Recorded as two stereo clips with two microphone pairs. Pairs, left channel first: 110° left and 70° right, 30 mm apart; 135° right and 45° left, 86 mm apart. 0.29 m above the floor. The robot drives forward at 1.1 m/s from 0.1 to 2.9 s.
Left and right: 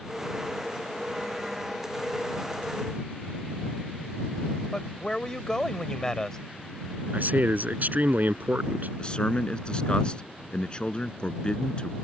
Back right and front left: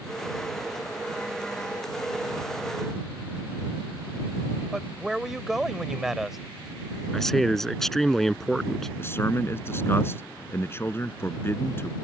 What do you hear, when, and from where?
4.7 s a man speaking: 125° left
7.1 s a man speaking: 50° right
9.0 s a man speaking: 165° left